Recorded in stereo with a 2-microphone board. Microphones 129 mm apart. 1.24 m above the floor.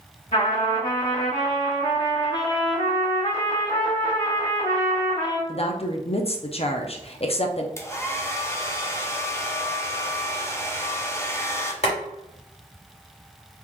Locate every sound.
0.3 s a trumpet: 75° left (ahead or behind), 2 m
5.5 s a woman speaking: 45° left (ahead or behind), 0.5 m
7.8 s a hair dryer: 20° left (ahead or behind), 0.5 m
11.8 s boiling: 55° left (ahead or behind), 1.9 m